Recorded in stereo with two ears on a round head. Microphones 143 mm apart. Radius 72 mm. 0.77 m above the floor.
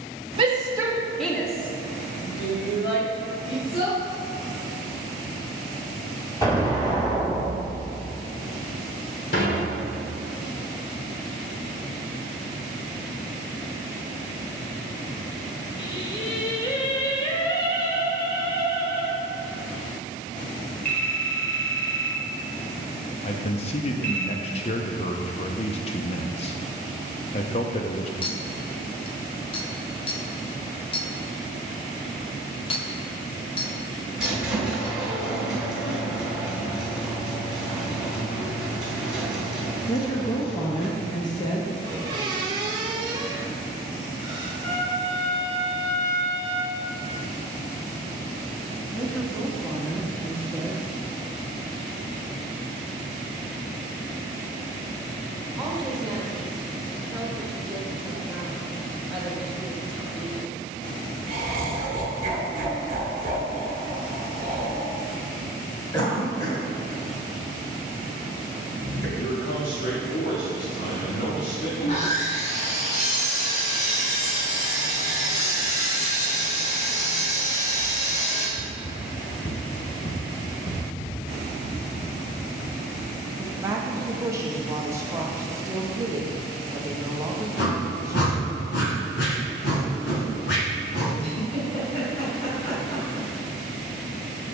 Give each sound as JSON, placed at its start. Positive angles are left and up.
{"t": 0.4, "sound": "a shout", "side_deg": -30, "distance_m": 1.3}
{"t": 6.4, "sound": "an explosion", "side_deg": 25, "distance_m": 2.0}
{"t": 9.3, "sound": "dishes clattering", "side_deg": 55, "distance_m": 2.0}
{"t": 15.8, "sound": "singing", "side_deg": 25, "distance_m": 0.8}
{"t": 20.9, "sound": "a phone ringing", "side_deg": 10, "distance_m": 1.3}
{"t": 23.2, "sound": "a man speaking", "side_deg": 40, "distance_m": 0.5}
{"t": 28.2, "sound": "a clink", "side_deg": 30, "distance_m": 0.5}
{"t": 34.2, "sound": "a squeak", "side_deg": -5, "distance_m": 1.7}
{"t": 39.9, "sound": "a woman speaking", "side_deg": 25, "distance_m": 0.7}
{"t": 41.8, "sound": "a squeak", "side_deg": -30, "distance_m": 1.1}
{"t": 44.6, "sound": "a trumpet", "side_deg": 60, "distance_m": 2.5}
{"t": 48.9, "sound": "a woman speaking", "side_deg": 10, "distance_m": 1.1}
{"t": 55.6, "sound": "a woman speaking", "side_deg": -5, "distance_m": 1.4}
{"t": 61.3, "sound": "laughter", "side_deg": -50, "distance_m": 1.8}
{"t": 65.9, "sound": "a cough", "side_deg": 25, "distance_m": 2.5}
{"t": 69.2, "sound": "a man speaking", "side_deg": 65, "distance_m": 1.5}
{"t": 71.8, "sound": "sawing", "side_deg": 45, "distance_m": 1.4}
{"t": 78.6, "sound": "running footsteps", "side_deg": 5, "distance_m": 0.7}
{"t": 83.2, "sound": "a woman speaking", "side_deg": -20, "distance_m": 0.8}
{"t": 87.6, "sound": "a whoosh", "side_deg": 75, "distance_m": 2.0}
{"t": 91.2, "sound": "a giggle", "side_deg": 30, "distance_m": 2.5}